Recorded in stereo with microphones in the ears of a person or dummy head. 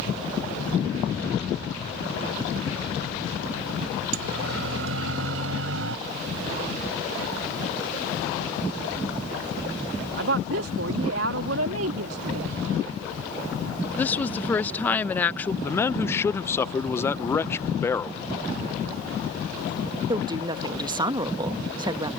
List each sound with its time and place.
4.1 s a siren: 85° right
10.2 s a woman speaking: 70° right (ahead or behind)
14.0 s a woman speaking: 15° left (ahead or behind)
15.6 s a man speaking: 10° left (ahead or behind)
20.1 s a woman speaking: 25° right (ahead or behind)